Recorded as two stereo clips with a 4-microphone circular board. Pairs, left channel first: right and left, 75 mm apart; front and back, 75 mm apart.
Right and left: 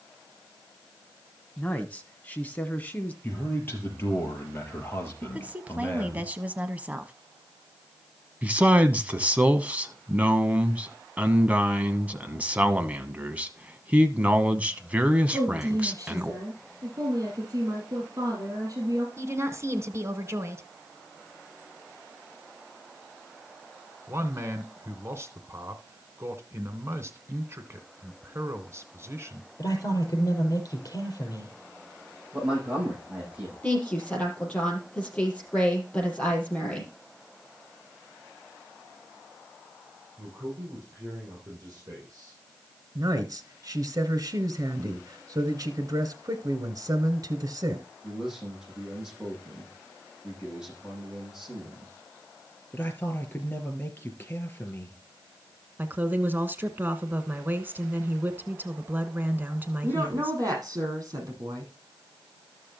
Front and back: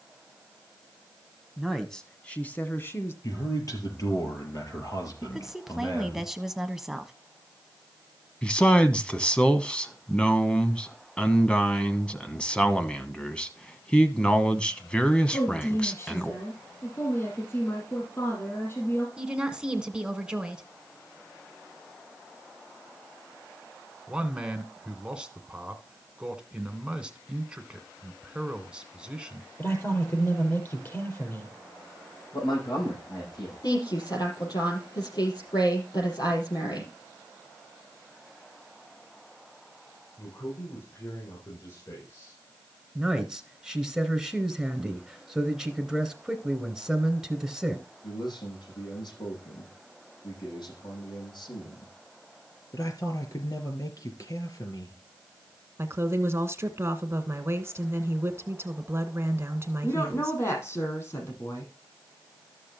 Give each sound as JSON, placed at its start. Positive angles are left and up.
{"t": 1.6, "sound": "a woman speaking", "azimuth_deg": -95, "distance_m": 1.1}
{"t": 3.2, "sound": "a man speaking", "azimuth_deg": -35, "distance_m": 4.0}
{"t": 5.2, "sound": "a woman speaking", "azimuth_deg": 105, "distance_m": 1.0}
{"t": 8.4, "sound": "a man speaking", "azimuth_deg": 55, "distance_m": 1.0}
{"t": 15.3, "sound": "a woman speaking", "azimuth_deg": 55, "distance_m": 4.0}
{"t": 19.2, "sound": "a woman speaking", "azimuth_deg": 105, "distance_m": 1.7}
{"t": 24.1, "sound": "a man speaking", "azimuth_deg": 110, "distance_m": 1.6}
{"t": 29.6, "sound": "a man speaking", "azimuth_deg": -55, "distance_m": 4.5}
{"t": 32.3, "sound": "a man speaking", "azimuth_deg": 15, "distance_m": 7.0}
{"t": 33.6, "sound": "a woman speaking", "azimuth_deg": -20, "distance_m": 5.0}
{"t": 40.2, "sound": "a man speaking", "azimuth_deg": 40, "distance_m": 6.0}
{"t": 43.0, "sound": "a woman speaking", "azimuth_deg": 95, "distance_m": 1.7}
{"t": 48.0, "sound": "a man speaking", "azimuth_deg": 5, "distance_m": 8.0}
{"t": 52.7, "sound": "a man speaking", "azimuth_deg": -30, "distance_m": 2.5}
{"t": 55.8, "sound": "a woman speaking", "azimuth_deg": 140, "distance_m": 1.5}
{"t": 59.8, "sound": "a woman speaking", "azimuth_deg": 50, "distance_m": 5.0}